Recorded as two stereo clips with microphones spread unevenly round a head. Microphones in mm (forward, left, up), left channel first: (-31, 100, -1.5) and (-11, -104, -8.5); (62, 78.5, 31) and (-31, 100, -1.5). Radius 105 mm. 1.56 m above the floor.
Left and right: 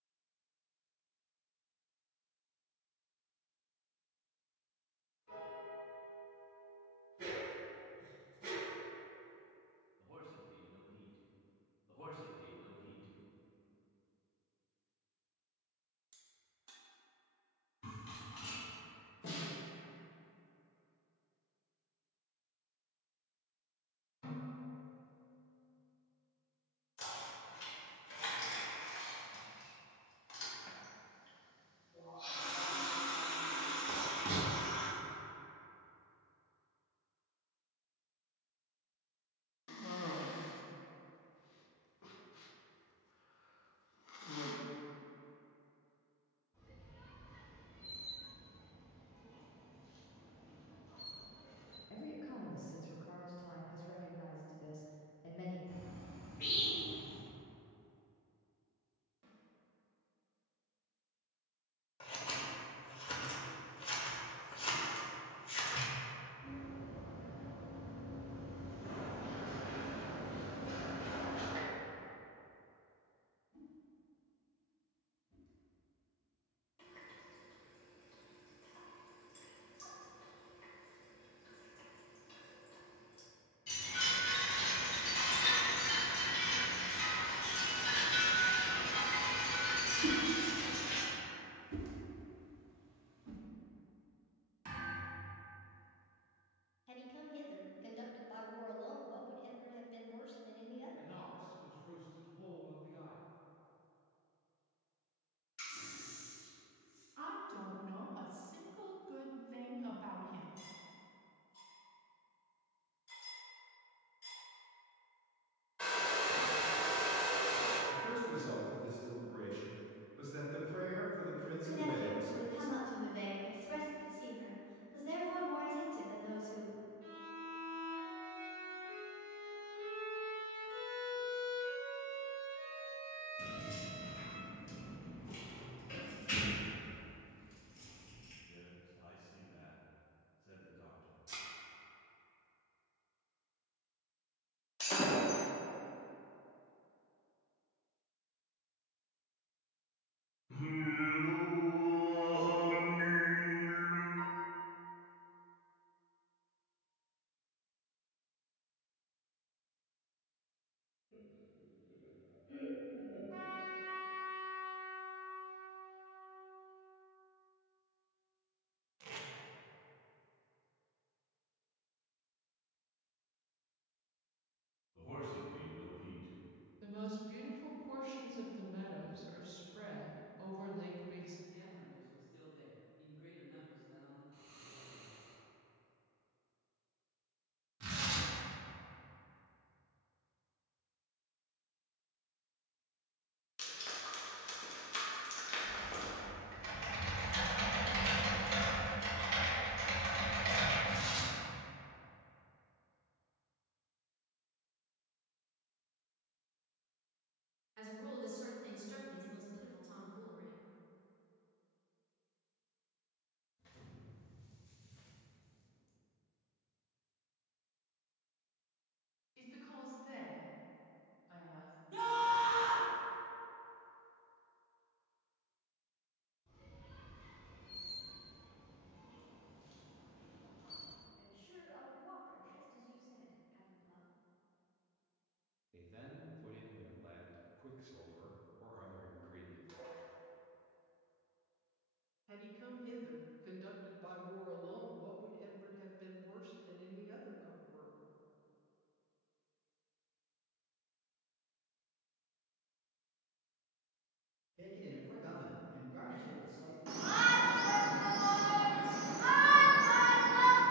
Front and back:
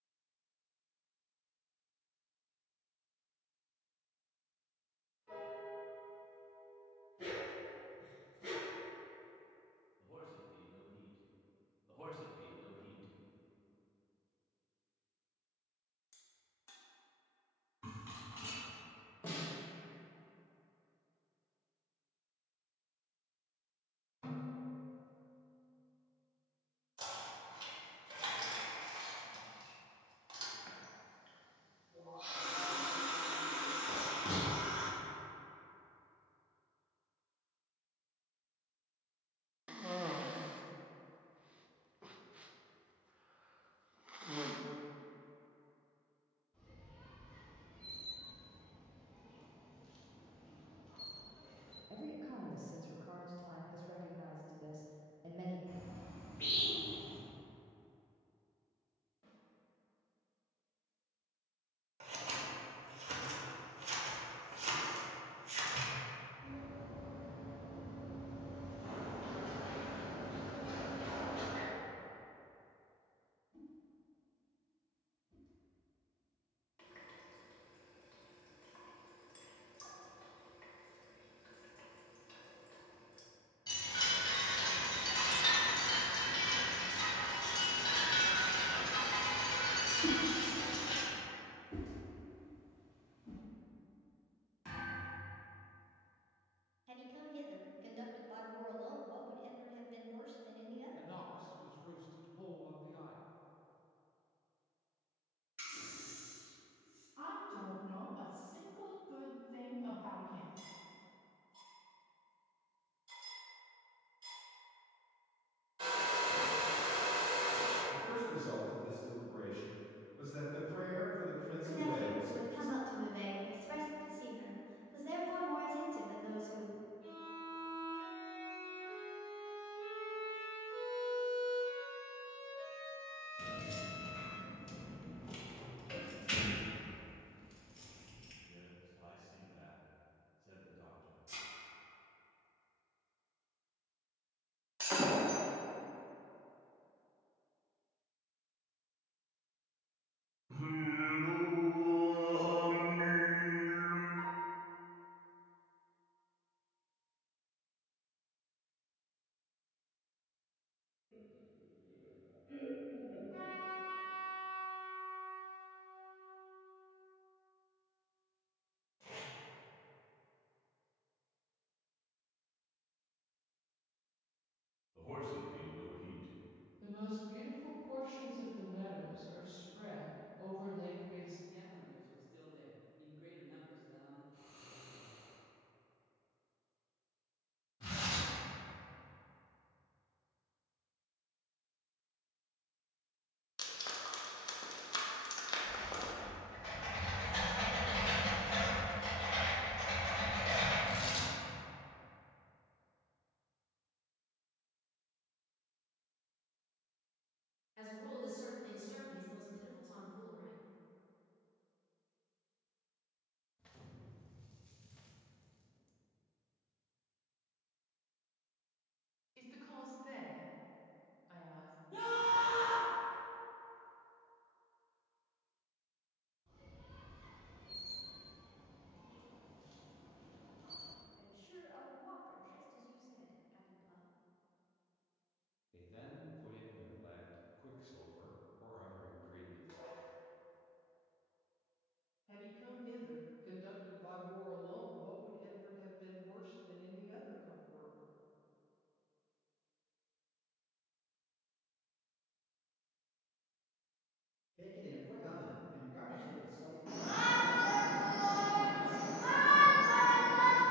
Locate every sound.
5.3 s a piano: 90° left, 1.8 m
7.2 s a dog barking: 80° right, 2.0 m
10.0 s a man speaking: 70° right, 0.7 m
11.9 s a man speaking: 80° left, 1.2 m
16.1 s a crack: 20° right, 0.6 m
17.8 s a rattle: 90° left, 1.9 m
19.2 s a snare drum: 55° left, 1.3 m
24.2 s a snare drum: 90° left, 1.8 m
27.0 s knocking: 120° left, 1.0 m
30.7 s a running tap: 65° left, 0.7 m
33.9 s writing: 40° right, 0.8 m
39.7 s a cough: 85° left, 0.6 m
46.5 s a squeak: 30° left, 0.8 m
51.9 s a woman speaking: 125° left, 0.6 m
55.7 s a bird: 50° left, 1.2 m
59.2 s a snare drum: 60° right, 1.5 m
62.0 s scissors: 160° left, 0.6 m
66.4 s running footsteps: 60° left, 1.8 m; by 71.5 s 80° left, 4 m
71.5 s dishes clattering: 145° right, 1.0 m
73.5 s a whoosh: 135° left, 1.5 m
76.8 s a running tap: 40° left, 1.0 m
83.7 s a chime: 35° left, 1.1 m
90.0 s a whoosh: 90° right, 0.7 m
94.7 s a thud: 70° right, 1.2 m
96.9 s a woman speaking: 160° left, 0.7 m
101.0 s a man speaking: 40° left, 0.6 m
105.6 s a running tap: 90° left, 1.9 m
107.2 s a woman speaking: 130° right, 0.8 m
110.6 s cutlery clinking: 120° left, 1.7 m
115.8 s a hair dryer: 170° left, 0.9 m
117.9 s a man speaking: 95° right, 1.7 m
121.7 s a woman speaking: 100° left, 1.5 m
127.0 s a violin: 95° right, 1.9 m
133.4 s keys jangling: 55° left, 0.9 m
138.4 s a man speaking: 120° left, 1.6 m
141.3 s a thud: 125° right, 0.8 m
144.8 s breaking glass: 85° left, 0.7 m
150.5 s singing: 100° left, 0.6 m
154.2 s a piano: 65° right, 1.6 m
161.1 s laughter: 70° left, 2.0 m
163.3 s a trumpet: 85° right, 1.1 m
169.0 s tape being pulled: 85° right, 0.6 m
174.9 s a man speaking: 75° left, 2.0 m
176.8 s a woman speaking: 120° right, 0.8 m
181.5 s a man speaking: 105° left, 0.9 m
184.3 s snoring: 80° right, 1.2 m
187.8 s tearing paper: 80° right, 1.3 m
193.6 s frying: 40° left, 0.6 m
195.6 s typing on a keyboard: 95° right, 1.6 m
200.8 s tearing paper: 10° left, 0.7 m
207.8 s a woman speaking: 45° right, 1.2 m
213.6 s an explosion: 60° left, 0.7 m
219.4 s a woman speaking: 65° left, 1.4 m
221.9 s a scream: 80° right, 1.3 m
226.5 s a squeak: 135° left, 1.4 m
231.2 s a woman speaking: 45° left, 1.2 m
235.7 s a man speaking: 25° right, 0.7 m
239.7 s dishes clattering: 35° right, 0.6 m
242.3 s a woman speaking: 55° right, 0.9 m
254.6 s a man speaking: 50° right, 1.6 m
256.9 s a shout: 85° right, 0.7 m